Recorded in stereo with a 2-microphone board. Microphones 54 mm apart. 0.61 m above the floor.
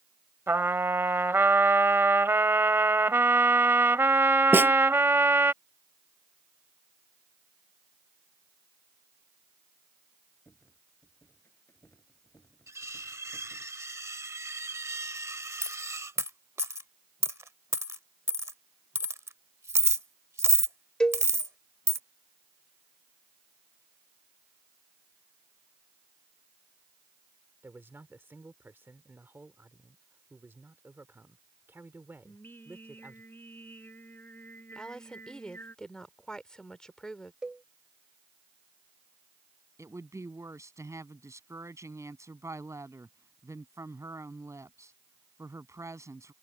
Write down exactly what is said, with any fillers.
There was not a single person in the whole audience who was not overcome, carried away, lifted out of... Alice and Edith did not quite so much approve of. It would be worse to have a discouraging answer by letter than from her own lips, for her presence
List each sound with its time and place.
0.5 s a trumpet: 55° right (ahead or behind)
4.5 s a snare drum: 45° right (ahead or behind)
10.4 s a rattle: 55° left (ahead or behind)
12.7 s cutlery clinking: 80° right
15.6 s a dropped coin: 70° right (ahead or behind)
21.0 s a cowbell: 15° left (ahead or behind)
27.6 s a man speaking: 50° right (ahead or behind)
32.2 s singing: 45° left (ahead or behind)
34.8 s a woman speaking: 15° left (ahead or behind)
37.4 s a cowbell: 15° right (ahead or behind)
39.8 s a woman speaking: 80° right